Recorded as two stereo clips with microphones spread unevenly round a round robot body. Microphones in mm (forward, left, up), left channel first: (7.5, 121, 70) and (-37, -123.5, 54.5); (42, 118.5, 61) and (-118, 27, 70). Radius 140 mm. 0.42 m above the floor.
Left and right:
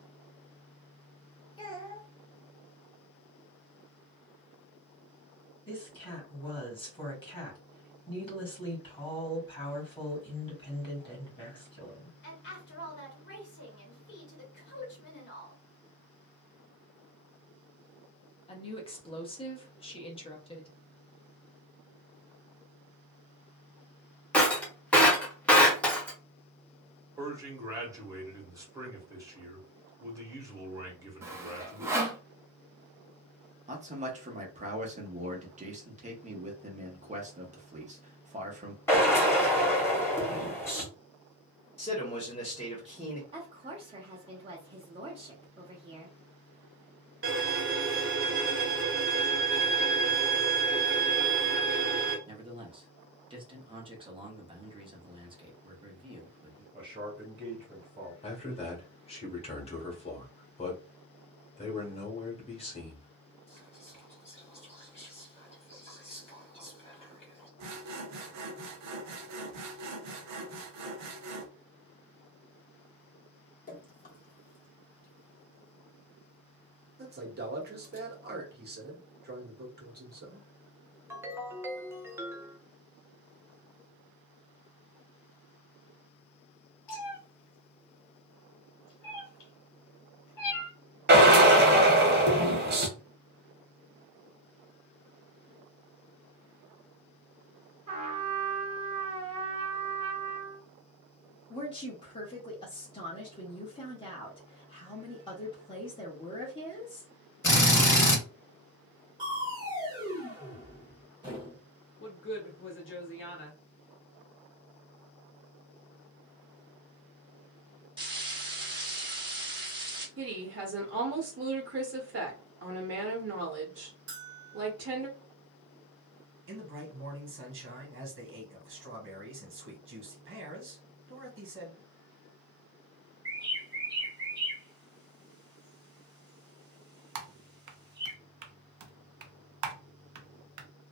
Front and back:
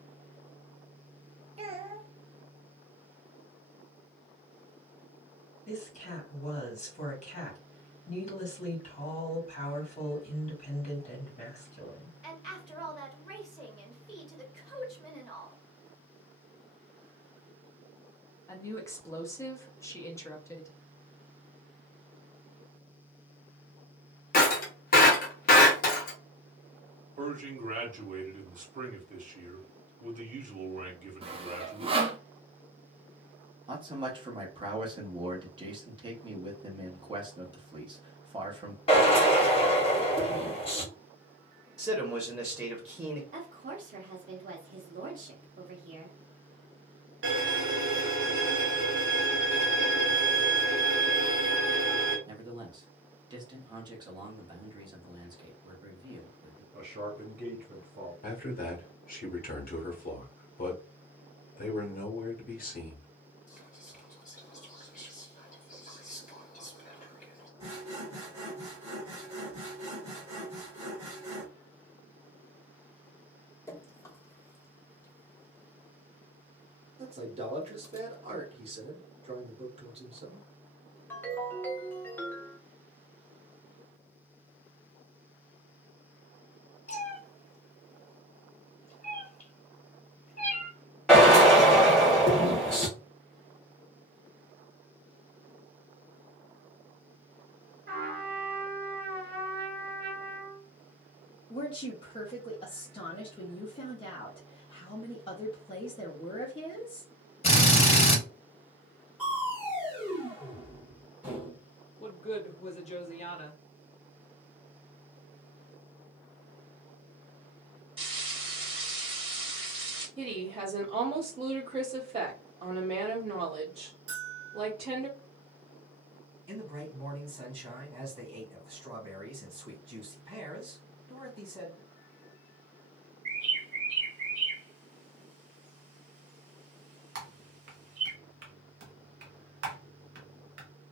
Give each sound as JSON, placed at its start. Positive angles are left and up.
{"t": 1.6, "sound": "a child speaking", "azimuth_deg": 150, "distance_m": 0.9}
{"t": 5.7, "sound": "a woman speaking", "azimuth_deg": 15, "distance_m": 1.7}
{"t": 12.2, "sound": "a woman speaking", "azimuth_deg": 85, "distance_m": 1.5}
{"t": 18.5, "sound": "a woman speaking", "azimuth_deg": 55, "distance_m": 0.9}
{"t": 24.3, "sound": "breaking glass", "azimuth_deg": -5, "distance_m": 0.7}
{"t": 27.2, "sound": "a man speaking", "azimuth_deg": -165, "distance_m": 1.4}
{"t": 31.2, "sound": "sawing", "azimuth_deg": -160, "distance_m": 0.8}
{"t": 33.7, "sound": "a man speaking", "azimuth_deg": -105, "distance_m": 1.0}
{"t": 38.9, "sound": "a drill", "azimuth_deg": 0, "distance_m": 1.4}
{"t": 41.8, "sound": "a man speaking", "azimuth_deg": 125, "distance_m": 1.3}
{"t": 43.3, "sound": "a woman speaking", "azimuth_deg": -150, "distance_m": 1.0}
{"t": 47.2, "sound": "a violin", "azimuth_deg": -150, "distance_m": 1.0}
{"t": 52.3, "sound": "a man speaking", "azimuth_deg": -115, "distance_m": 1.0}
{"t": 56.7, "sound": "a man speaking", "azimuth_deg": -160, "distance_m": 1.5}
{"t": 58.2, "sound": "a man speaking", "azimuth_deg": 15, "distance_m": 1.2}
{"t": 63.5, "sound": "whispering", "azimuth_deg": 20, "distance_m": 1.8}
{"t": 67.6, "sound": "sawing", "azimuth_deg": -75, "distance_m": 0.8}
{"t": 73.7, "sound": "dripping", "azimuth_deg": 80, "distance_m": 1.4}
{"t": 77.0, "sound": "a man speaking", "azimuth_deg": -105, "distance_m": 1.3}
{"t": 81.1, "sound": "a ringtone", "azimuth_deg": -35, "distance_m": 0.7}
{"t": 86.9, "sound": "a cat meowing", "azimuth_deg": 85, "distance_m": 1.2}
{"t": 91.1, "sound": "a drill", "azimuth_deg": -55, "distance_m": 0.9}
{"t": 97.9, "sound": "a trumpet", "azimuth_deg": -160, "distance_m": 1.3}
{"t": 101.5, "sound": "a woman speaking", "azimuth_deg": 25, "distance_m": 0.9}
{"t": 107.4, "sound": "a drill", "azimuth_deg": 5, "distance_m": 1.8}
{"t": 109.2, "sound": "crushing", "azimuth_deg": -70, "distance_m": 1.4}
{"t": 112.0, "sound": "a woman speaking", "azimuth_deg": 65, "distance_m": 1.2}
{"t": 118.0, "sound": "frying", "azimuth_deg": -130, "distance_m": 1.5}
{"t": 120.2, "sound": "a woman speaking", "azimuth_deg": -90, "distance_m": 1.1}
{"t": 124.1, "sound": "a bell", "azimuth_deg": -120, "distance_m": 1.0}
{"t": 126.5, "sound": "a man speaking", "azimuth_deg": -90, "distance_m": 1.6}
{"t": 133.2, "sound": "a bird", "azimuth_deg": -160, "distance_m": 1.4}
{"t": 137.2, "sound": "typing on a keyboard", "azimuth_deg": -105, "distance_m": 0.6}